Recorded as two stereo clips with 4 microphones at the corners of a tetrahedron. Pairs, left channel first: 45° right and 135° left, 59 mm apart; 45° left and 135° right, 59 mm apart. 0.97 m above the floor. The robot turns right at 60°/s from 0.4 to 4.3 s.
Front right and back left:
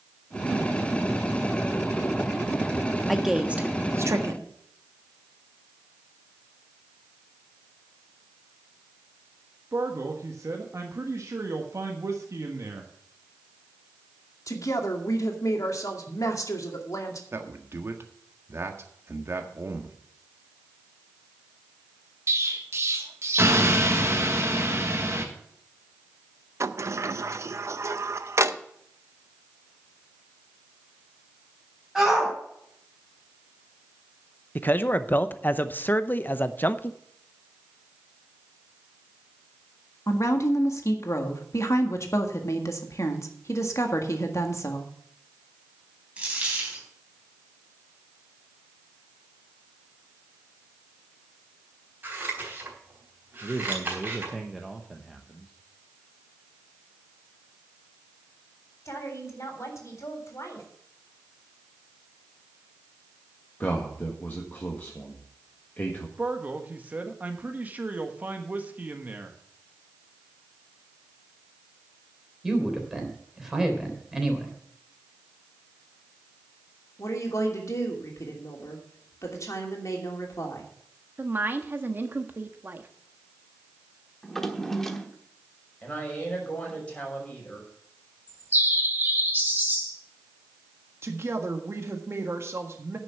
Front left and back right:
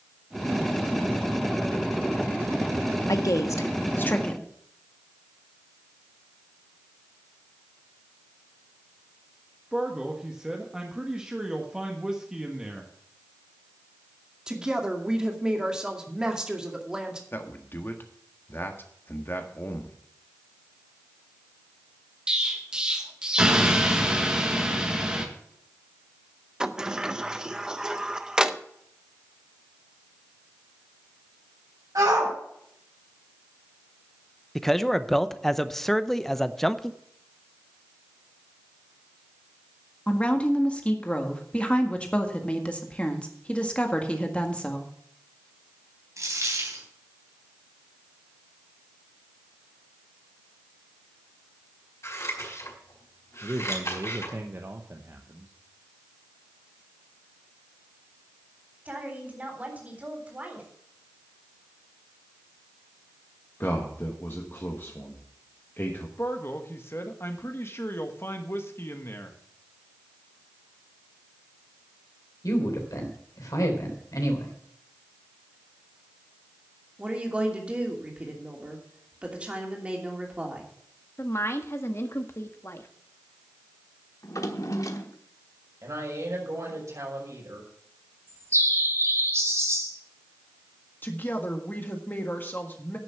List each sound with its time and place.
3.1 s a woman speaking: 45° left, 1.2 m; by 4.5 s 115° left, 1.2 m
9.7 s a man speaking: 150° left, 1.4 m
14.5 s a woman speaking: 55° right, 2 m
17.3 s a man speaking: 95° left, 1.5 m
22.3 s an explosion: 155° left, 1.4 m
26.6 s a sliding door: 150° left, 0.6 m
31.9 s a shout: 140° right, 5 m
34.5 s a man speaking: 35° right, 0.6 m
40.1 s a woman speaking: 20° right, 1.7 m
46.2 s a dropped coin: 155° right, 3.5 m
52.0 s scissors: 80° left, 4 m
53.4 s a man speaking: 135° right, 1.1 m
58.9 s a woman speaking: 70° right, 4 m
63.6 s a man speaking: 5° left, 1.6 m
66.2 s a man speaking: 80° left, 1.5 m
72.4 s a man speaking: 55° left, 3 m
77.0 s a woman speaking: 65° right, 3 m
81.2 s a woman speaking: 85° left, 1.3 m
84.2 s a drawer: 40° left, 1.1 m
85.8 s a woman speaking: 110° right, 5.5 m
88.3 s a bird: 170° right, 3 m
91.0 s a woman speaking: 100° left, 1.6 m